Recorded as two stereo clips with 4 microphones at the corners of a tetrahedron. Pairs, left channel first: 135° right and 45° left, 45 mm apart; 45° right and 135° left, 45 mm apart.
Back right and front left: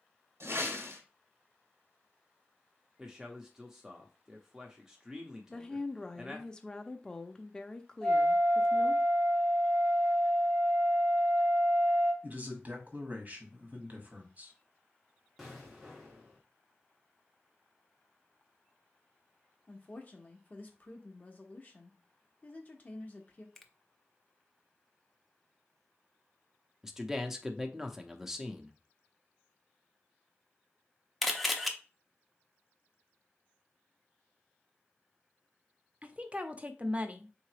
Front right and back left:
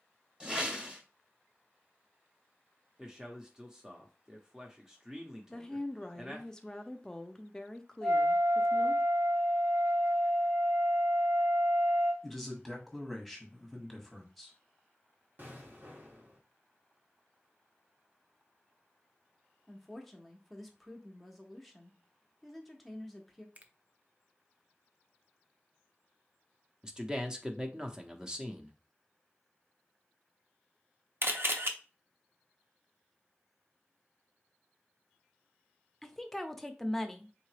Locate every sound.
0.4 s a whoosh: 70° left, 1.4 m
3.0 s a man speaking: 95° left, 0.8 m
5.5 s a woman speaking: 95° right, 0.5 m
8.0 s a flute: 110° left, 2 m
12.2 s a man speaking: 45° left, 1.4 m
15.4 s an explosion: 135° left, 1.6 m
19.7 s a woman speaking: 135° right, 0.9 m
23.6 s a finger snap: 150° left, 0.6 m
26.8 s a man speaking: 110° left, 0.6 m
31.2 s a camera shutter: 135° left, 0.7 m
36.0 s a woman speaking: 40° left, 0.6 m